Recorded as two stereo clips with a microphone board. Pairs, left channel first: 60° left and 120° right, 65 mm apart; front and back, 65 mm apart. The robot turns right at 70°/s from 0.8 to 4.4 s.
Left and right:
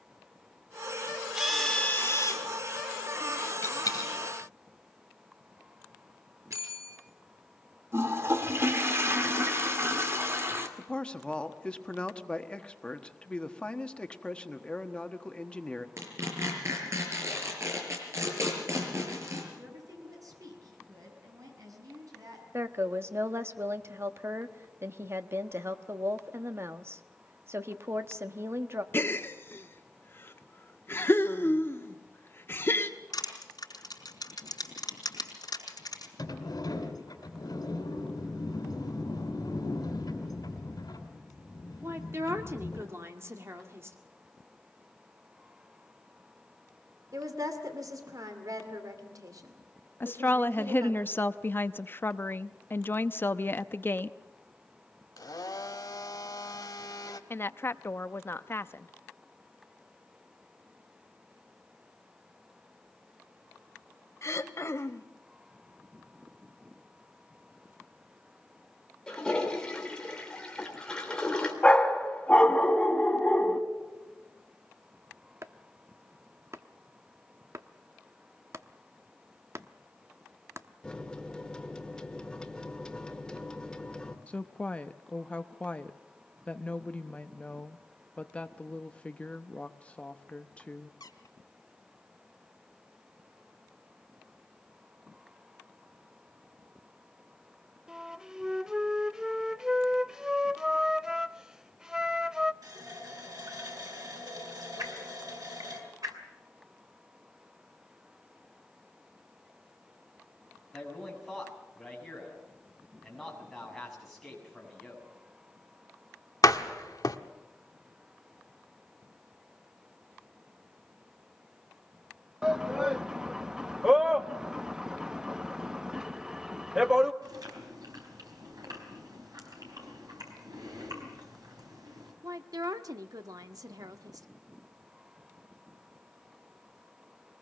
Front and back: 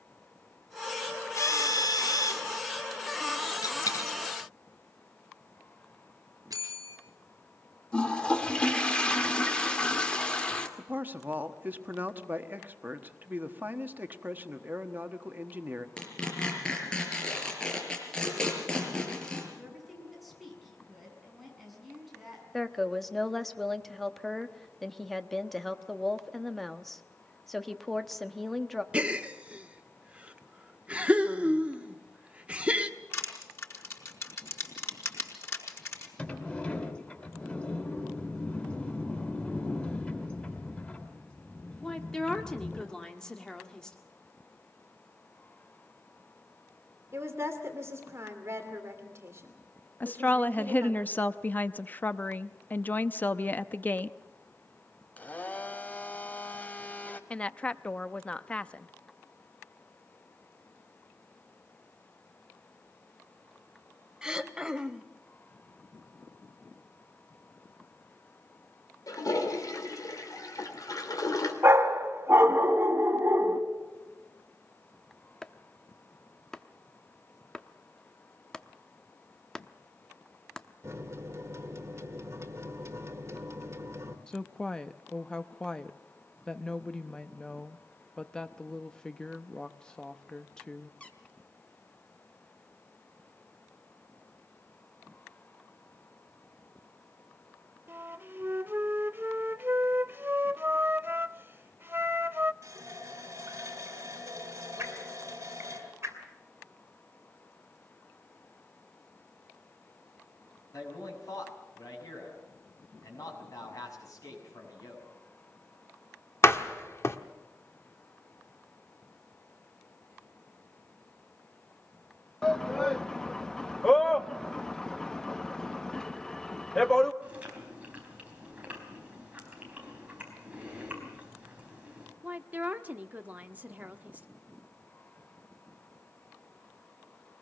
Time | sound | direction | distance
1.3 | a drill | 35° right | 2.5 m
3.6 | a dropped coin | 10° left | 3.5 m
6.5 | a bell | 155° right | 4.5 m
7.9 | a toilet flushing | 70° right | 2.0 m
10.8 | a man speaking | 135° left | 1.2 m
16.0 | tearing paper | 75° right | 5 m
19.6 | a woman speaking | 90° right | 6.5 m
22.5 | a woman speaking | 85° right | 1.0 m
28.9 | a gasp | 115° left | 1.3 m
33.1 | crushing | 50° left | 4.5 m
36.2 | a sliding door | 70° left | 3 m
41.8 | a woman speaking | 75° right | 2 m
47.1 | a woman speaking | 135° right | 2.5 m
50.0 | a woman speaking | 40° left | 0.6 m
55.2 | a blender | 65° left | 1.1 m
57.3 | a woman speaking | 60° left | 0.5 m
64.2 | throat clearing | 105° left | 0.9 m
69.1 | a toilet flushing | 15° right | 3 m
71.6 | a dog barking | 135° left | 1.5 m
75.4 | chopping | 80° right | 0.8 m
80.8 | a microwave | 140° left | 1.4 m
84.3 | a woman speaking | 50° left | 0.6 m
91.0 | a squeak | 70° left | 1.4 m
97.9 | a flute | 165° left | 0.5 m
102.6 | a running tap | 135° right | 5 m
104.8 | a whoosh | 135° right | 3 m
110.7 | a man speaking | 25° right | 7 m
116.4 | a door slam | 45° left | 1.2 m
122.4 | a shout | 60° right | 0.6 m
127.2 | chewing | 110° right | 4 m
132.2 | a woman speaking | 115° right | 1.1 m